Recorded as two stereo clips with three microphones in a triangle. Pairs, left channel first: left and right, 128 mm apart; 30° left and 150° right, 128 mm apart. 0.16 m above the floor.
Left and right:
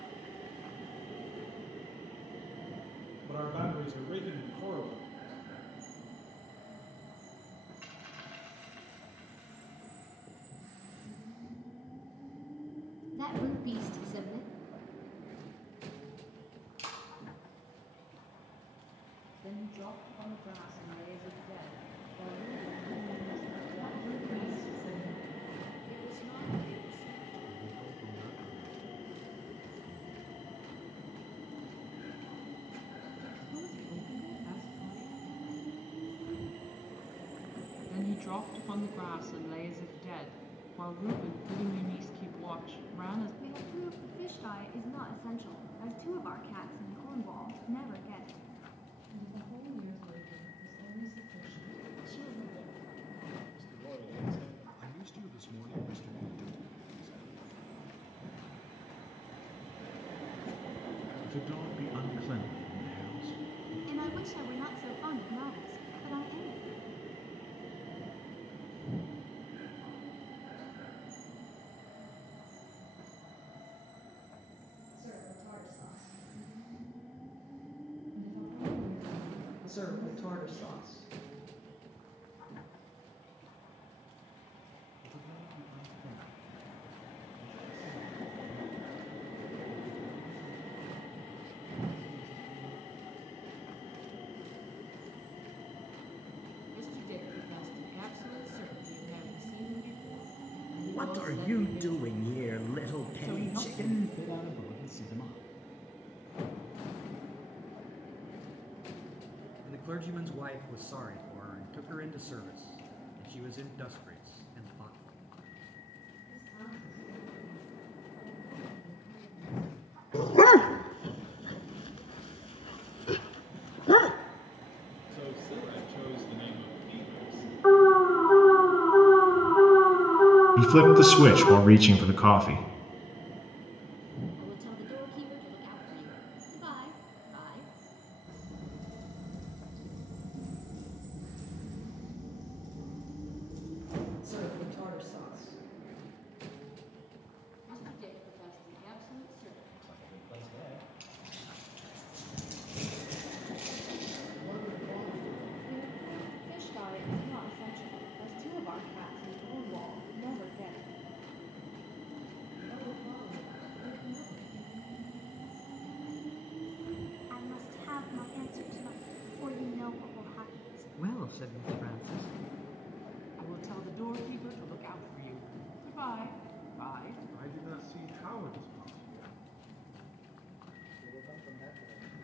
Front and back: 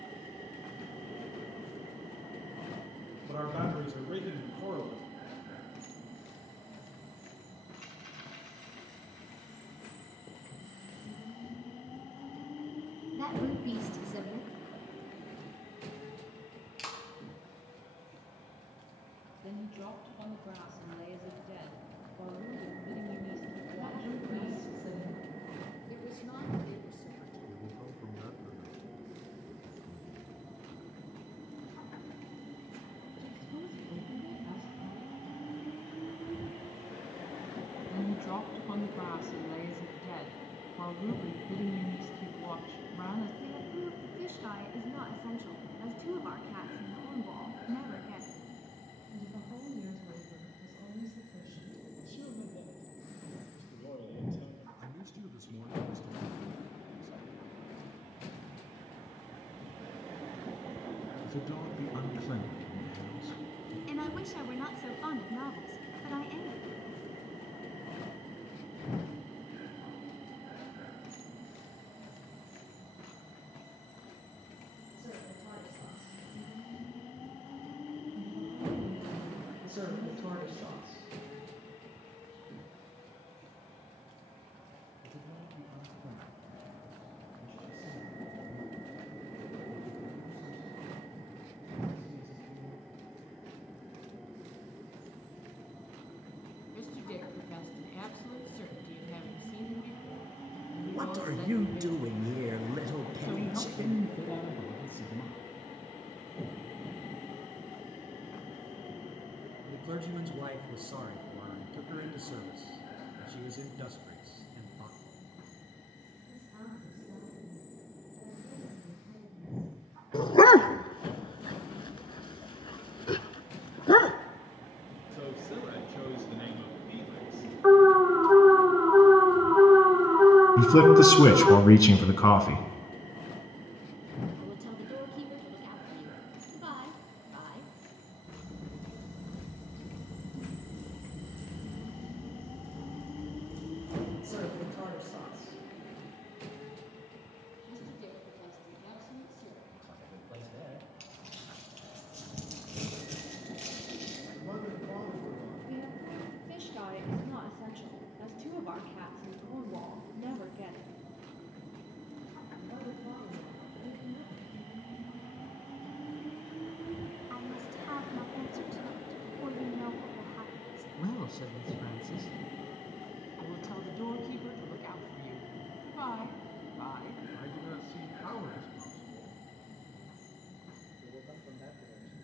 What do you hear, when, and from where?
3.3 s a man speaking: 120° right, 4.5 m
7.8 s a dropped coin: 165° right, 4 m
13.2 s a woman speaking: 110° right, 1.8 m
16.8 s a clap: 60° right, 3.5 m
19.4 s a woman speaking: 155° right, 4 m
23.8 s a woman speaking: 160° left, 6.5 m
25.9 s a woman speaking: 75° left, 2.5 m
27.5 s a man speaking: 90° right, 1.3 m
33.2 s a woman speaking: 150° right, 1.5 m
37.9 s a woman speaking: 10° left, 1.4 m
43.4 s a woman speaking: 150° left, 1.7 m
49.1 s a woman speaking: 90° right, 6.5 m
52.0 s a man speaking: straight ahead, 5.5 m
54.8 s a man speaking: 170° right, 1.5 m
61.2 s a man speaking: 15° right, 2 m
63.9 s a woman speaking: 60° right, 1.2 m
75.0 s a woman speaking: 105° right, 7 m
78.2 s a woman speaking: 115° right, 5.5 m
79.7 s a woman speaking: 170° left, 5.5 m
85.0 s a man speaking: 115° right, 3 m
96.7 s a woman speaking: 35° right, 1.6 m
100.8 s a man speaking: 160° left, 1.7 m
103.2 s a man speaking: 75° left, 1.5 m
109.7 s a man speaking: 160° right, 1.7 m
116.3 s a woman speaking: 140° left, 4 m
120.1 s a dog barking: 65° left, 0.5 m
125.1 s a man speaking: 85° right, 2 m
127.6 s an alarm: 155° left, 0.9 m
130.6 s a man speaking: 5° right, 1.6 m
134.4 s a woman speaking: 125° right, 1.8 m
138.2 s a crack: 75° right, 5 m
144.2 s a woman speaking: 85° right, 4 m
147.7 s a woman speaking: 5° left, 8 m
149.7 s a man speaking: 155° left, 5.5 m
151.0 s crumpling: 165° right, 3.5 m
154.3 s a man speaking: 85° right, 8 m
155.7 s a woman speaking: 160° right, 3.5 m
162.6 s a man speaking: 135° right, 4 m
167.3 s a woman speaking: 130° right, 1.2 m
171.0 s a man speaking: 25° left, 1.2 m
173.4 s a woman speaking: 50° left, 1.6 m
177.3 s a man speaking: 35° right, 2.5 m
181.0 s a man speaking: 170° left, 4.5 m